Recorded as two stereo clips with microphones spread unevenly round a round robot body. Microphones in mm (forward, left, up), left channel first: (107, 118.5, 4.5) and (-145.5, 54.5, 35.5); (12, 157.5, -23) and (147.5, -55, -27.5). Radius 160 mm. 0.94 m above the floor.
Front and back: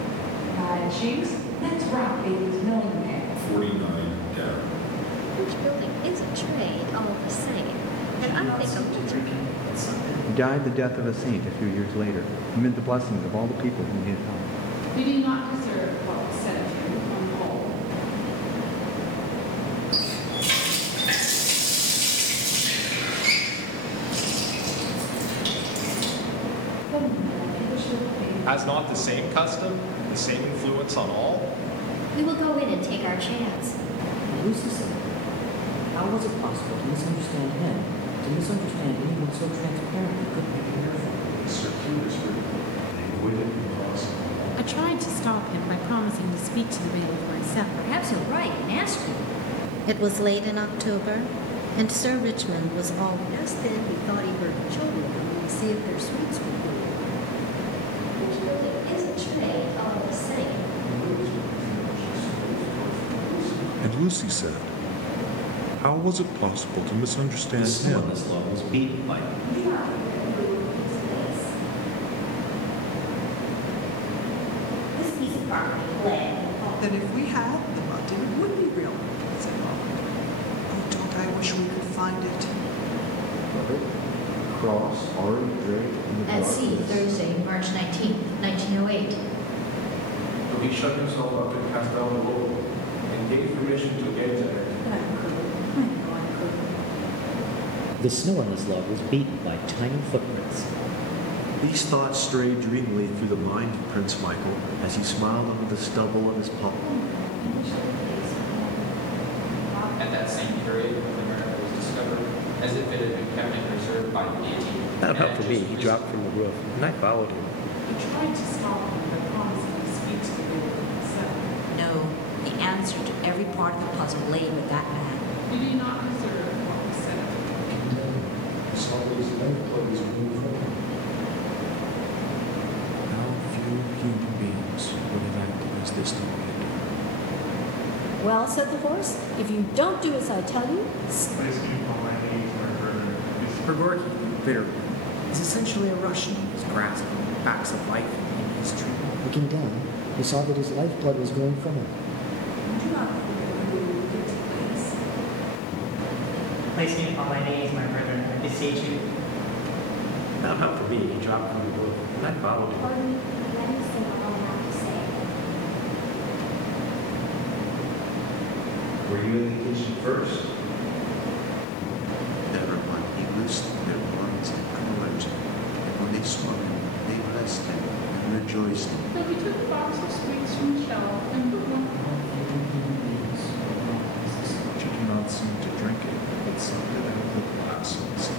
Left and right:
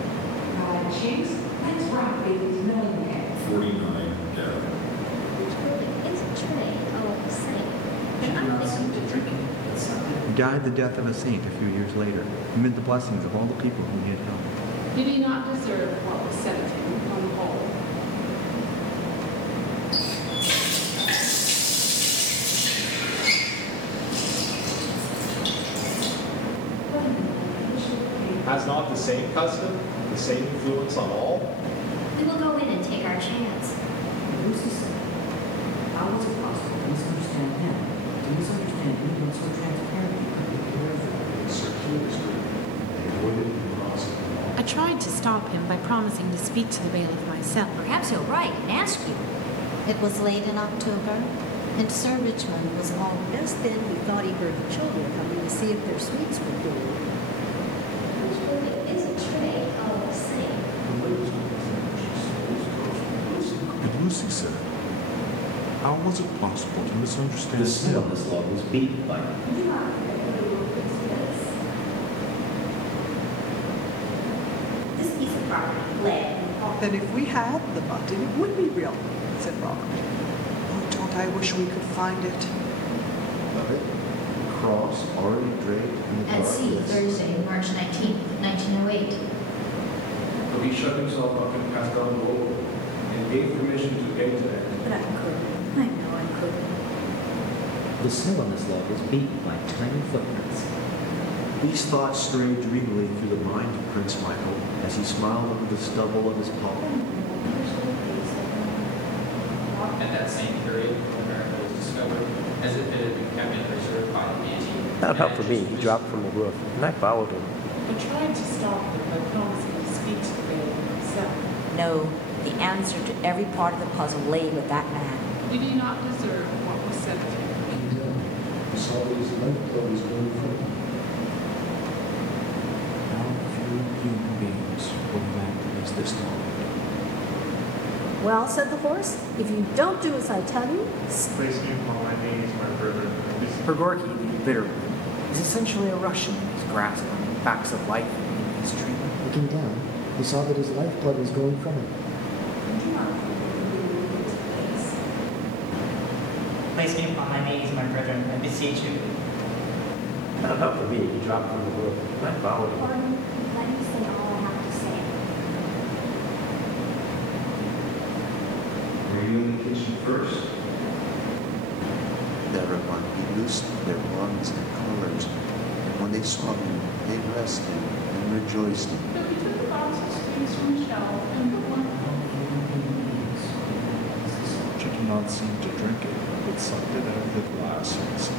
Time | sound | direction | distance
0.6 | a woman speaking | 130° left | 5.5 m
3.4 | a man speaking | 150° left | 5.5 m
5.4 | a woman speaking | 165° left | 0.8 m
8.2 | a man speaking | 175° left | 5.5 m
10.3 | a man speaking | 65° right | 0.6 m
14.9 | a woman speaking | 50° right | 1.9 m
19.9 | a running tap | 165° left | 3.5 m
26.9 | a woman speaking | 140° left | 3 m
28.5 | a man speaking | 160° right | 1.1 m
32.1 | a woman speaking | 130° left | 3 m
34.3 | a man speaking | 120° left | 1.4 m
40.5 | a man speaking | 175° right | 2.5 m
44.6 | a woman speaking | 30° right | 0.5 m
47.8 | a woman speaking | 40° right | 0.9 m
49.9 | a woman speaking | 145° left | 0.7 m
53.3 | a woman speaking | 15° right | 0.8 m
58.2 | a woman speaking | 175° left | 4 m
60.9 | a man speaking | 115° right | 3 m
63.8 | a man speaking | 150° left | 0.5 m
67.6 | a man speaking | 130° right | 1.4 m
69.4 | a woman speaking | straight behind | 5.5 m
75.0 | a woman speaking | 60° right | 1.8 m
76.8 | a woman speaking | 35° left | 1.1 m
83.5 | a man speaking | 85° right | 0.9 m
86.3 | a woman speaking | 150° left | 3 m
90.5 | a man speaking | 170° left | 6 m
94.8 | a woman speaking | 85° right | 1.5 m
98.0 | a man speaking | 140° left | 0.6 m
101.6 | a man speaking | 160° left | 0.9 m
106.8 | a woman speaking | 125° right | 1.5 m
110.0 | a man speaking | 150° left | 5 m
115.0 | a man speaking | 45° left | 0.5 m
117.9 | a woman speaking | 10° right | 1.9 m
121.7 | a woman speaking | 25° left | 1.0 m
125.5 | a woman speaking | 35° right | 1.5 m
127.6 | a man speaking | 175° right | 4.5 m
133.1 | a man speaking | 145° right | 0.8 m
138.2 | a woman speaking | 10° left | 0.6 m
141.4 | a man speaking | 25° right | 1.4 m
143.7 | a man speaking | 40° left | 1.0 m
149.2 | a man speaking | 110° right | 0.6 m
152.7 | a woman speaking | 145° left | 4.5 m
156.8 | a man speaking | 70° right | 3 m
160.4 | a man speaking | 135° right | 1.1 m
162.8 | a woman speaking | 40° right | 1.5 m
169.1 | a man speaking | 115° left | 4.5 m
172.5 | a man speaking | 15° left | 1.1 m
179.1 | a woman speaking | 135° left | 1.7 m
181.9 | a man speaking | 160° left | 5 m
184.8 | a man speaking | straight ahead | 1.0 m